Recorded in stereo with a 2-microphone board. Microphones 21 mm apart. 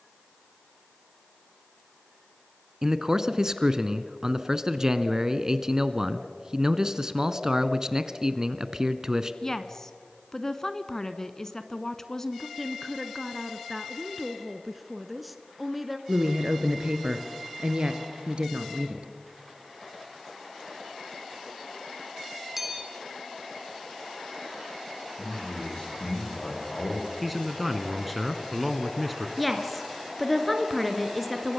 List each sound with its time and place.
2.8 s a man speaking: 25° right (ahead or behind), 1.1 m
9.4 s a woman speaking: 20° left (ahead or behind), 1.1 m
12.6 s a woman speaking: 5° right (ahead or behind), 1.3 m
16.1 s a woman speaking: 55° right (ahead or behind), 2.0 m
22.6 s a bell: 15° right (ahead or behind), 1.8 m
25.2 s a man speaking: 45° left (ahead or behind), 9 m
27.2 s a man speaking: centre (ahead or behind), 1.5 m
29.4 s a woman speaking: centre (ahead or behind), 2 m